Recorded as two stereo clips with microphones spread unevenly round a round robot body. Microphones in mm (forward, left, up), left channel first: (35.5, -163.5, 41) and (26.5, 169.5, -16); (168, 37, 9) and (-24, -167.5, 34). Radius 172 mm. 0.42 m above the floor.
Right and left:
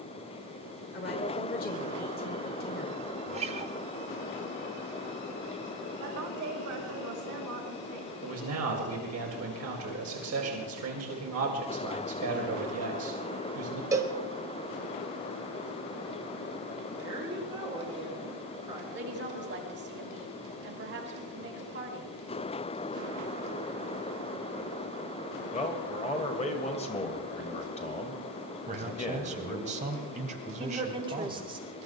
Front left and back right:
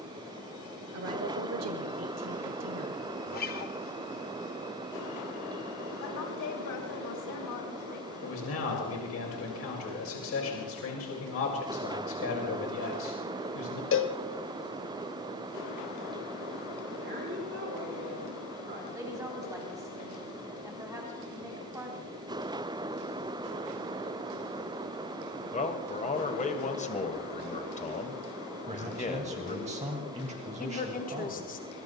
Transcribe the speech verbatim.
Arrival from Virginia, eighteen fifty-nine. It was now that we began to encounter a succession of strange-looking objects lying scattered over the ice. Where are you going? Ladies always like to see it, and perhaps we can make a party. Well, we're on our way once more, remarked Tom. Perhaps also there is some interposition of interests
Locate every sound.
0.9 s a woman speaking: 155° right, 1.5 m
3.3 s a guitar: 50° left, 1.4 m
6.0 s a woman speaking: 55° left, 4.5 m
8.2 s a man speaking: 70° left, 2.5 m
13.9 s a cowbell: 20° left, 1.5 m
17.0 s a woman speaking: 170° left, 4 m
18.9 s a woman speaking: 145° left, 3.5 m
25.5 s a man speaking: 15° right, 2.0 m
28.7 s a man speaking: 155° left, 2.0 m
30.6 s a woman speaking: 45° left, 1.5 m